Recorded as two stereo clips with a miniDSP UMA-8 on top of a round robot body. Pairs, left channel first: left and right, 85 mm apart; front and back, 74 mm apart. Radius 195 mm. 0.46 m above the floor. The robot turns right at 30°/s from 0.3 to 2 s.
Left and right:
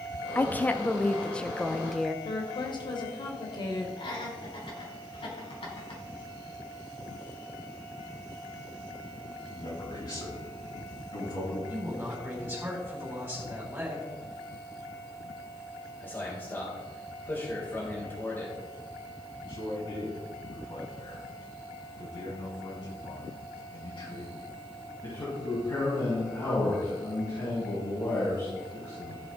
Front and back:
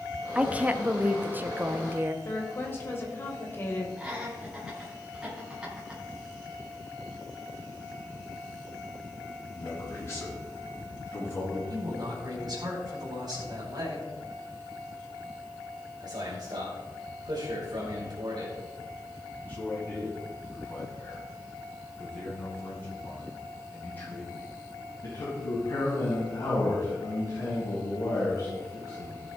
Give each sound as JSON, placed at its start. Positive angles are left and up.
{"t": 0.3, "sound": "a woman speaking", "azimuth_deg": 125, "distance_m": 1.2}
{"t": 2.2, "sound": "a woman speaking", "azimuth_deg": 60, "distance_m": 2.5}
{"t": 4.0, "sound": "laughter", "azimuth_deg": 100, "distance_m": 5.0}
{"t": 9.5, "sound": "a man speaking", "azimuth_deg": 55, "distance_m": 6.0}
{"t": 11.7, "sound": "a man speaking", "azimuth_deg": -160, "distance_m": 4.0}
{"t": 16.0, "sound": "a man speaking", "azimuth_deg": 155, "distance_m": 3.5}
{"t": 19.5, "sound": "a man speaking", "azimuth_deg": 65, "distance_m": 6.5}
{"t": 25.0, "sound": "a man speaking", "azimuth_deg": 45, "distance_m": 4.0}